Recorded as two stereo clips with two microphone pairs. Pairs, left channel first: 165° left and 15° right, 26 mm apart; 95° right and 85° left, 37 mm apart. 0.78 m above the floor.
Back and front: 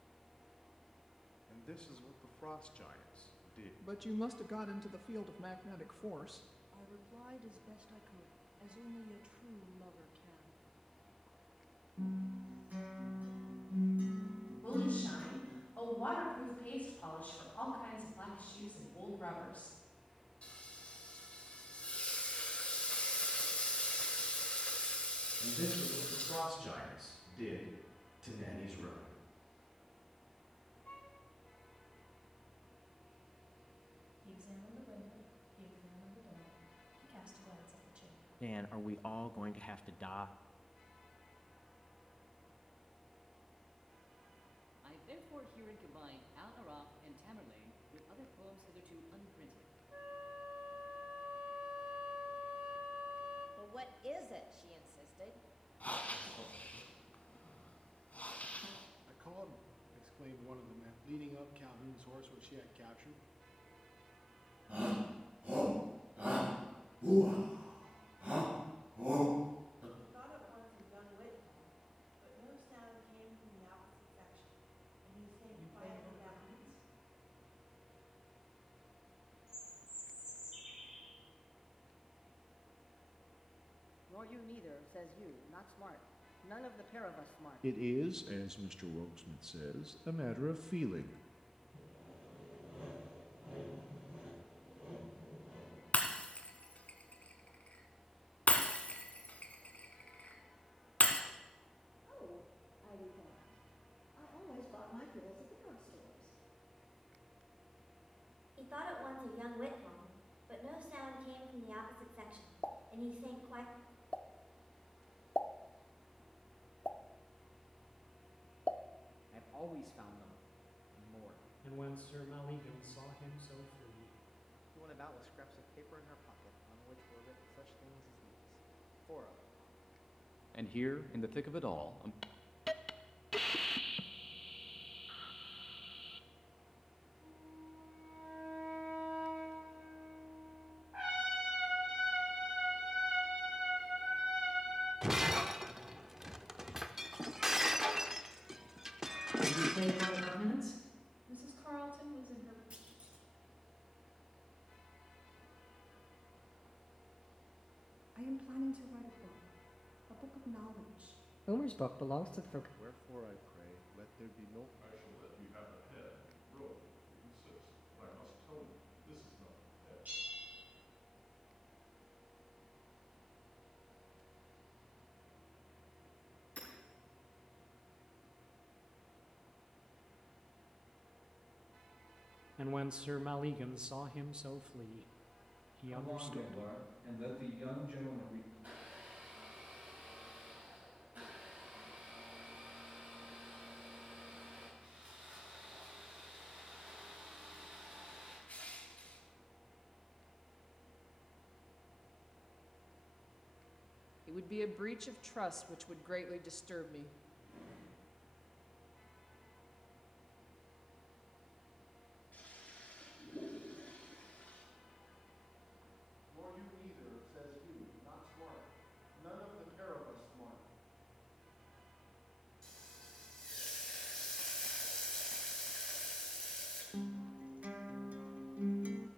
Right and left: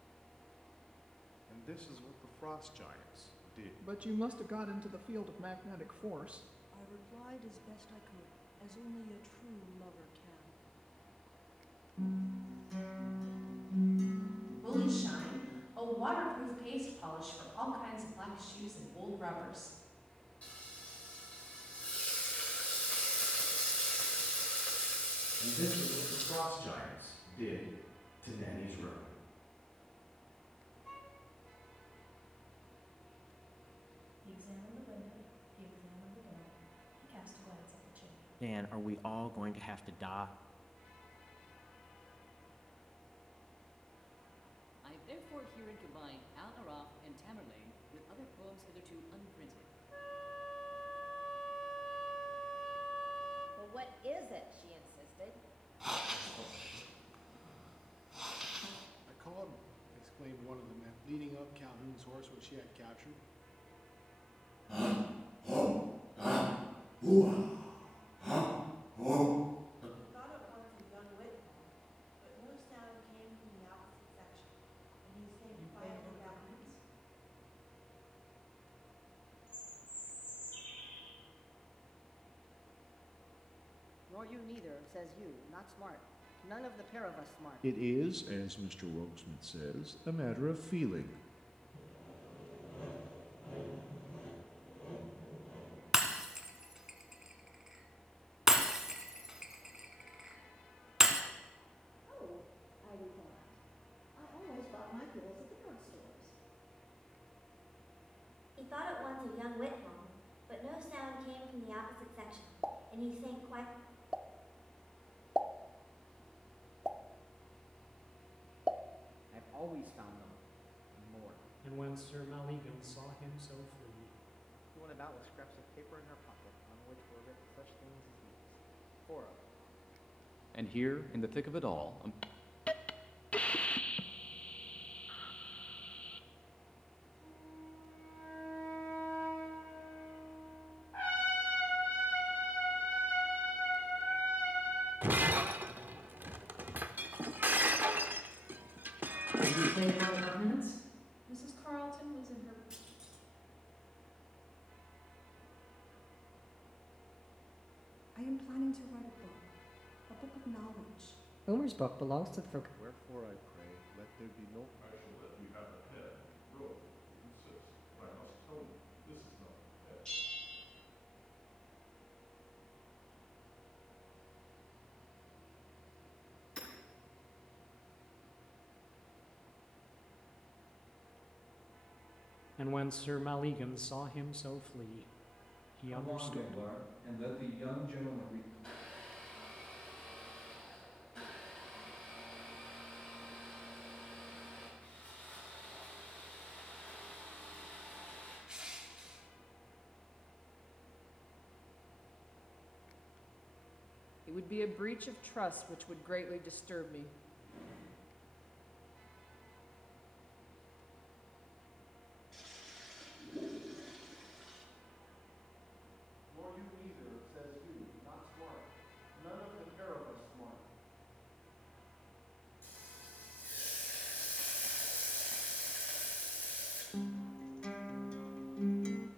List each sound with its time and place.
1.5 s a man speaking: 145° right, 1.5 m; by 3.7 s 150° left, 1.2 m
3.8 s a woman speaking: 70° left, 0.7 m
6.7 s a woman speaking: 30° right, 1.1 m
12.0 s a guitar: 10° right, 5 m
14.6 s a woman speaking: 165° left, 4 m
20.4 s frying: 150° right, 4.5 m
25.4 s a man speaking: 85° right, 9 m
30.9 s a violin: 170° right, 6 m
34.2 s a woman speaking: 30° left, 4 m
38.4 s a man speaking: 175° right, 0.6 m
44.8 s a man speaking: 15° right, 1.3 m
49.9 s a flute: 25° right, 1.3 m
53.6 s a woman speaking: 45° left, 1.4 m
55.8 s breathing: 165° left, 1.7 m
59.1 s a man speaking: 10° left, 1.3 m
64.7 s a shout: 20° right, 6 m
70.0 s a woman speaking: 25° right, 4 m
75.5 s a man speaking: 25° right, 7 m
79.5 s a bird: 80° right, 7.5 m
84.1 s a man speaking: 175° right, 0.9 m
87.6 s a man speaking: 20° left, 0.6 m
91.7 s sawing: 40° right, 8 m
95.9 s breaking glass: 155° left, 1.4 m
102.1 s a woman speaking: 155° right, 1.8 m
108.6 s a woman speaking: 15° left, 3 m
112.6 s a pop: 150° left, 0.6 m
119.3 s a man speaking: 80° left, 1.1 m
121.6 s a man speaking: 175° right, 3 m
124.8 s a man speaking: 125° right, 1.1 m
130.5 s a man speaking: 160° right, 0.6 m
132.2 s a hiss: 115° right, 0.5 m
137.2 s a flute: 35° right, 7.5 m
140.9 s a trumpet: 60° right, 7.5 m
145.0 s breaking glass: 60° left, 0.6 m
149.4 s a man speaking: 105° right, 5 m
151.3 s a woman speaking: 25° right, 3 m
152.7 s a clunk: 15° left, 1.5 m
158.2 s a woman speaking: 30° right, 1.6 m
161.5 s a man speaking: 170° left, 0.5 m
162.8 s a man speaking: 30° left, 0.7 m
164.8 s a man speaking: 85° right, 5.5 m
170.1 s a bell: 30° right, 8.5 m
176.6 s hammering: 160° right, 5.5 m
182.6 s a man speaking: 50° right, 0.7 m
185.9 s a man speaking: 35° right, 8 m
188.5 s a blender: 30° right, 6 m
194.8 s sawing: 50° right, 7.5 m
198.5 s crushing: 150° left, 1.5 m
204.3 s a woman speaking: 120° right, 0.7 m
207.4 s a drawer: 35° right, 8 m
212.3 s a toilet flushing: straight behind, 5 m
216.3 s a man speaking: 30° left, 5.5 m
222.6 s frying: 125° right, 4.5 m
226.9 s a guitar: 35° right, 0.9 m